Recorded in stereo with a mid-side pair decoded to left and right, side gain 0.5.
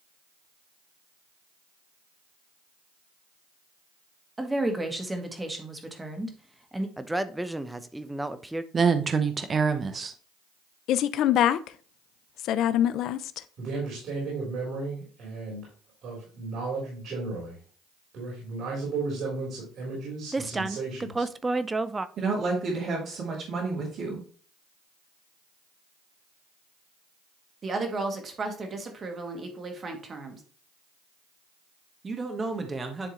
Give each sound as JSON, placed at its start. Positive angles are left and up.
{"t": 4.4, "sound": "a woman speaking", "azimuth_deg": -15, "distance_m": 1.8}
{"t": 7.0, "sound": "a man speaking", "azimuth_deg": -5, "distance_m": 0.8}
{"t": 8.7, "sound": "a woman speaking", "azimuth_deg": -35, "distance_m": 0.9}
{"t": 10.9, "sound": "a woman speaking", "azimuth_deg": 70, "distance_m": 0.5}
{"t": 13.6, "sound": "a man speaking", "azimuth_deg": -60, "distance_m": 4.0}
{"t": 20.3, "sound": "a woman speaking", "azimuth_deg": -20, "distance_m": 0.6}
{"t": 22.2, "sound": "a woman speaking", "azimuth_deg": -60, "distance_m": 2.5}
{"t": 27.6, "sound": "a woman speaking", "azimuth_deg": -35, "distance_m": 2.0}
{"t": 32.0, "sound": "a man speaking", "azimuth_deg": -30, "distance_m": 1.4}